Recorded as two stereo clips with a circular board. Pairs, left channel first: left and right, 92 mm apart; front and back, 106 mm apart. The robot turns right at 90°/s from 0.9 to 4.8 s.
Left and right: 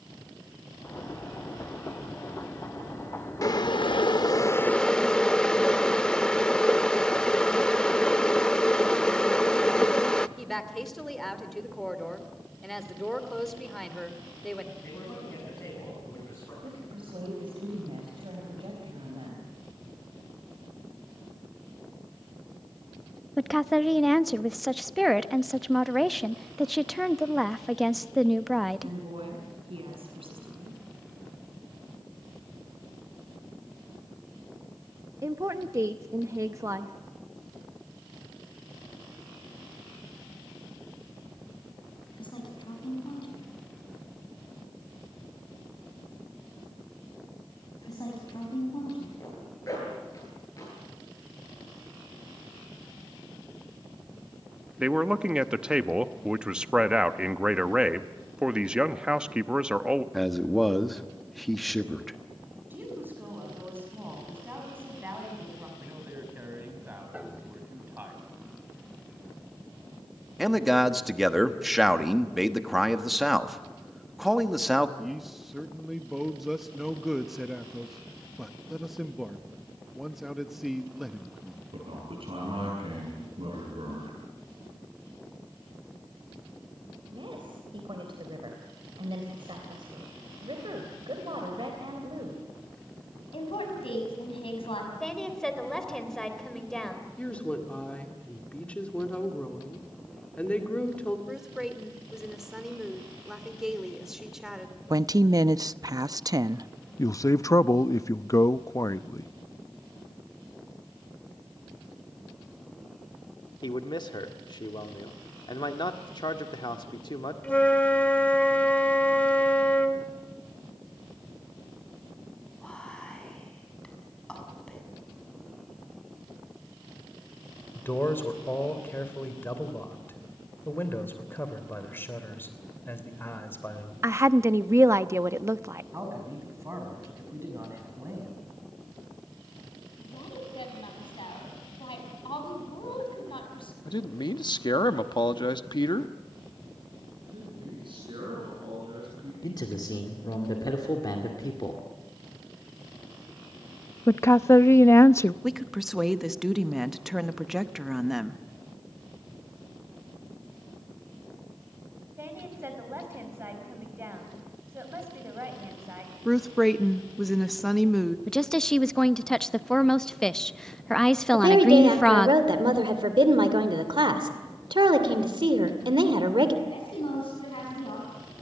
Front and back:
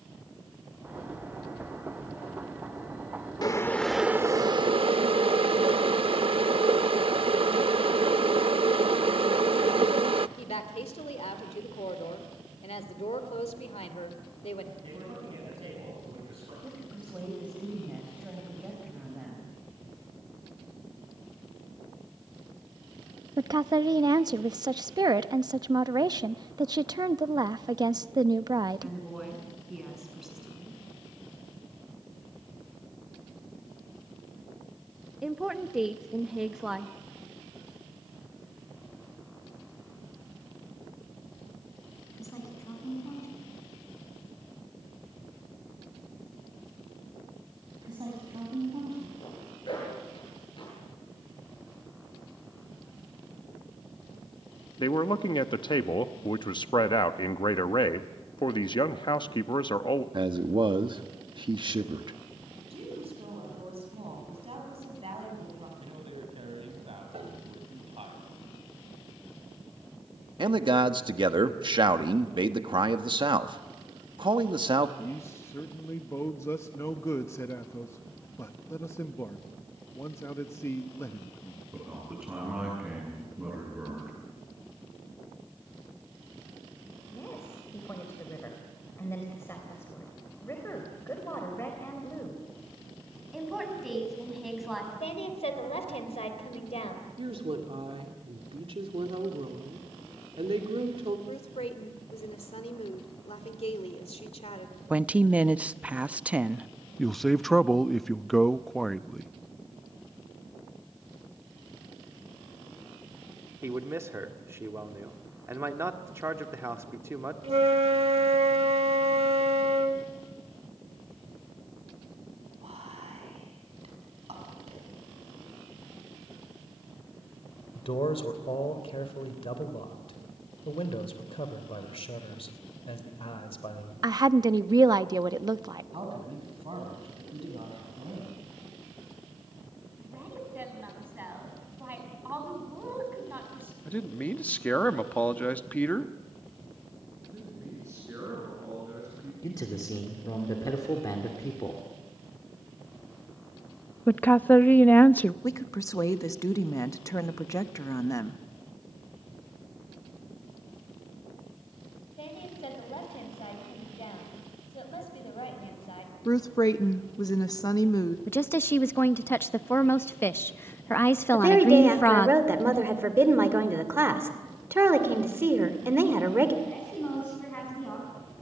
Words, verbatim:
He backed hastily out into the corridor, and as the door closed behind her, they went... They were looking at the table. Look at this lady is eating it. Try to get on that. But Catherine answered with such spirit and such moderation that she turned the laugh against the new bride. And boy, he asked Missus Dean. Important dates in Haig's life. It's like a talking point. It's like a talking point. They were looking at the table, which was spread out in great array, for these young housekeepers are old. As it was, he shivered. Jim's store, though small, was doubtless a valuable property. They were carrying thousands worth of pie. And the gods together, shouting, made the cry of the south, calling the south. He certainly bodes us no good, said Athos, but let us embark. Once out at sea, let him come. About the time I came, muttered Bernard. He pointed to the river, and then to the southwestward. River, good water, red and blue. Important dates in Haig's life. Sandy had said the left-hand side coming down. Years went by, and beaches went on-growing, and they grew till Ruth Brayton was in a sunny mood, laughing gaily as she chatted. Twenty minutes past ten. You'll save trouble if you'll go quietly. He would miss her, she well knew. And might not the charge of the house be too much? Wide open. Doors were all carefully double locked. The windows were covered by their shutters, as the eyes by them. I hadn't any real idea what it looked like. How could we be farmers if we did not have land? That is good, Mademoiselle. Why, all the world could not... I didn't mean to scare him, apologized Peter. I didn't mean to scare him, apologized Peter. Into the scene roamed a pitiful band of people. But Catherine answered, we could persuade this duty man to turn the projector on them. Sandy said the left-hand side coming down, so it must be the right-hand side. Ruth Brayton was in a sunny mood. But just as she was going to touch the foremost fish, her eyes fell on a green frog. The very day after I wrote that Mother had forbidden my going to the class, Charlie came to see her, and they had a regular...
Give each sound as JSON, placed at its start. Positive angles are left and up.
{"t": 3.4, "sound": "boiling", "azimuth_deg": 45, "distance_m": 0.5}
{"t": 10.4, "sound": "a woman speaking", "azimuth_deg": 0, "distance_m": 2.5}
{"t": 14.8, "sound": "a man speaking", "azimuth_deg": 155, "distance_m": 8.0}
{"t": 16.6, "sound": "a woman speaking", "azimuth_deg": -105, "distance_m": 5.0}
{"t": 23.4, "sound": "a woman speaking", "azimuth_deg": 180, "distance_m": 0.6}
{"t": 28.8, "sound": "a woman speaking", "azimuth_deg": -95, "distance_m": 7.0}
{"t": 35.2, "sound": "a woman speaking", "azimuth_deg": -100, "distance_m": 0.8}
{"t": 42.1, "sound": "a woman speaking", "azimuth_deg": 60, "distance_m": 7.0}
{"t": 47.8, "sound": "a woman speaking", "azimuth_deg": 135, "distance_m": 5.0}
{"t": 49.2, "sound": "a zipper", "azimuth_deg": 35, "distance_m": 9.0}
{"t": 54.8, "sound": "a man speaking", "azimuth_deg": -15, "distance_m": 0.8}
{"t": 60.1, "sound": "a man speaking", "azimuth_deg": 180, "distance_m": 1.3}
{"t": 62.7, "sound": "a woman speaking", "azimuth_deg": -160, "distance_m": 7.5}
{"t": 65.8, "sound": "a man speaking", "azimuth_deg": -155, "distance_m": 5.5}
{"t": 67.1, "sound": "a piano", "azimuth_deg": -165, "distance_m": 3.0}
{"t": 70.4, "sound": "a man speaking", "azimuth_deg": 180, "distance_m": 1.2}
{"t": 75.0, "sound": "a man speaking", "azimuth_deg": -5, "distance_m": 1.0}
{"t": 81.7, "sound": "a man speaking", "azimuth_deg": -110, "distance_m": 8.5}
{"t": 87.1, "sound": "a woman speaking", "azimuth_deg": -65, "distance_m": 3.5}
{"t": 93.3, "sound": "a woman speaking", "azimuth_deg": 90, "distance_m": 6.5}
{"t": 95.0, "sound": "a woman speaking", "azimuth_deg": 5, "distance_m": 3.5}
{"t": 97.2, "sound": "a woman speaking", "azimuth_deg": 165, "distance_m": 2.5}
{"t": 101.3, "sound": "a woman speaking", "azimuth_deg": -5, "distance_m": 2.5}
{"t": 104.9, "sound": "a woman speaking", "azimuth_deg": -110, "distance_m": 0.5}
{"t": 107.0, "sound": "a man speaking", "azimuth_deg": 85, "distance_m": 0.5}
{"t": 113.6, "sound": "a man speaking", "azimuth_deg": 115, "distance_m": 1.7}
{"t": 117.4, "sound": "a flute", "azimuth_deg": 165, "distance_m": 1.6}
{"t": 122.6, "sound": "whispering", "azimuth_deg": 170, "distance_m": 6.5}
{"t": 127.8, "sound": "a man speaking", "azimuth_deg": 25, "distance_m": 3.0}
{"t": 134.0, "sound": "a woman speaking", "azimuth_deg": -140, "distance_m": 0.6}
{"t": 135.9, "sound": "a man speaking", "azimuth_deg": -150, "distance_m": 6.5}
{"t": 140.0, "sound": "a woman speaking", "azimuth_deg": 110, "distance_m": 5.5}
{"t": 143.8, "sound": "a man speaking", "azimuth_deg": 75, "distance_m": 1.0}
{"t": 147.2, "sound": "a man speaking", "azimuth_deg": -115, "distance_m": 8.5}
{"t": 149.4, "sound": "a man speaking", "azimuth_deg": 50, "distance_m": 2.5}
{"t": 154.1, "sound": "a woman speaking", "azimuth_deg": 60, "distance_m": 0.5}
{"t": 155.4, "sound": "a woman speaking", "azimuth_deg": -5, "distance_m": 1.0}
{"t": 162.2, "sound": "a woman speaking", "azimuth_deg": -25, "distance_m": 5.0}
{"t": 166.2, "sound": "a woman speaking", "azimuth_deg": 0, "distance_m": 0.8}
{"t": 168.3, "sound": "a woman speaking", "azimuth_deg": 15, "distance_m": 0.6}
{"t": 171.3, "sound": "a woman speaking", "azimuth_deg": -115, "distance_m": 2.5}
{"t": 176.6, "sound": "a woman speaking", "azimuth_deg": 70, "distance_m": 6.0}